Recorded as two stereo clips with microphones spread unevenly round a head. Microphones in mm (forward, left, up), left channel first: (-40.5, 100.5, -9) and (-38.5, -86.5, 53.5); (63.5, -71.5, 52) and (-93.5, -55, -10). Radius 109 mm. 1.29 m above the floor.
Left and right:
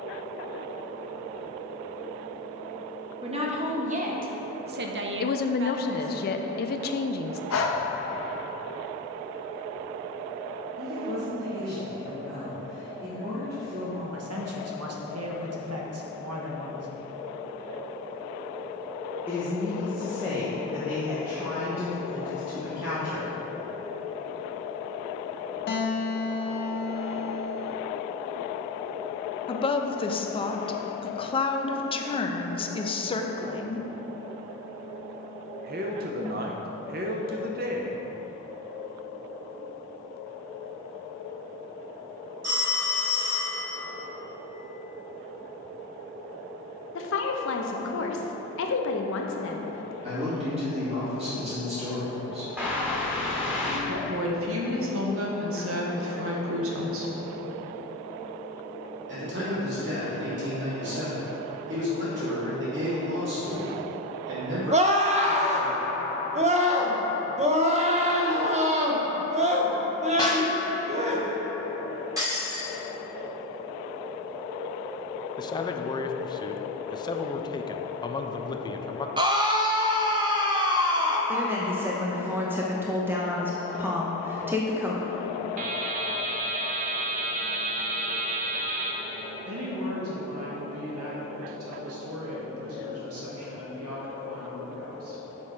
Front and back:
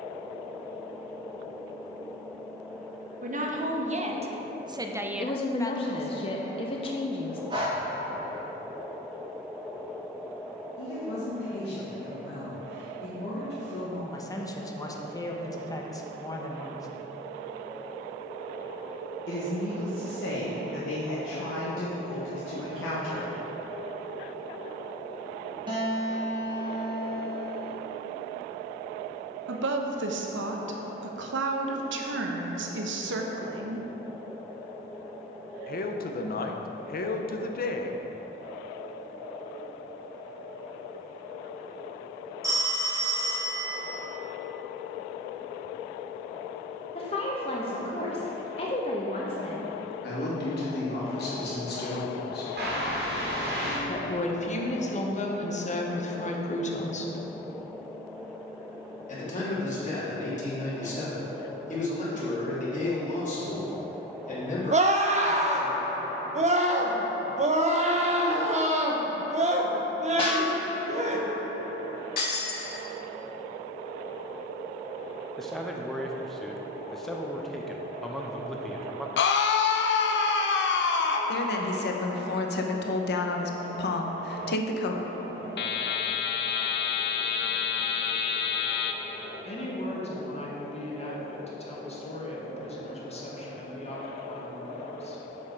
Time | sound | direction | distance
3.2 | a woman speaking | 145° right | 1.5 m
5.2 | a woman speaking | 65° left | 0.6 m
7.5 | breathing | 100° left | 1.2 m
10.8 | a woman speaking | 35° right | 1.8 m
14.1 | a man speaking | 75° right | 1.1 m
19.3 | a woman speaking | 5° right | 1.2 m
25.7 | a guitar | 115° left | 1.3 m
29.5 | a woman speaking | 155° left | 0.8 m
35.7 | a man speaking | 40° right | 0.8 m
42.4 | a phone ringing | 110° right | 3 m
47.0 | a woman speaking | 55° left | 0.9 m
50.0 | a man speaking | 25° right | 2.5 m
52.6 | a bird | 165° right | 2 m
53.9 | a woman speaking | 60° right | 1.1 m
59.1 | a man speaking | 50° right | 3 m
64.7 | a scream | 150° right | 1.4 m
70.2 | a snare drum | 5° left | 1.5 m
72.2 | breaking glass | 20° right | 2.5 m
75.4 | a man speaking | 110° left | 0.5 m
79.2 | a scream | 10° right | 0.9 m
81.3 | a woman speaking | 10° right | 0.8 m
85.6 | a buzzer | 30° right | 0.5 m
89.5 | a woman speaking | 60° right | 2.0 m